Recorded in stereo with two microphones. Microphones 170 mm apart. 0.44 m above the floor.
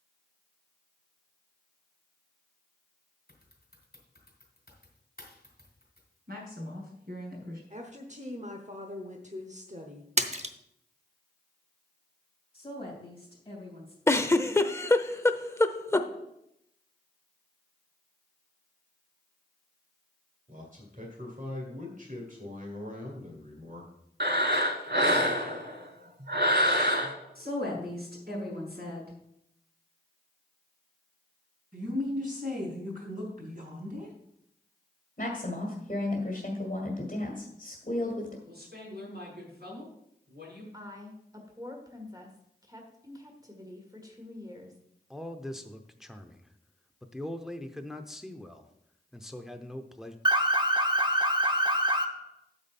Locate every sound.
3.3 s typing on a keyboard: 65° left (ahead or behind), 2.5 m
6.3 s a woman speaking: 60° right (ahead or behind), 4.5 m
7.7 s a woman speaking: 45° right (ahead or behind), 0.9 m
10.2 s a splash: 40° right (ahead or behind), 0.7 m
12.5 s a woman speaking: 30° left (ahead or behind), 3 m
14.1 s a giggle: 15° left (ahead or behind), 0.6 m
20.5 s a man speaking: 50° right (ahead or behind), 2 m
24.2 s breathing: 75° right (ahead or behind), 0.8 m
27.4 s a woman speaking: 65° right (ahead or behind), 5 m
31.7 s a woman speaking: 50° right (ahead or behind), 4 m
35.2 s a woman speaking: 50° left (ahead or behind), 1.7 m
38.5 s a woman speaking: 70° right (ahead or behind), 4.5 m
40.7 s a woman speaking: 20° right (ahead or behind), 1.7 m
45.1 s a man speaking: 5° right (ahead or behind), 0.7 m
50.2 s an alarm: 25° right (ahead or behind), 0.8 m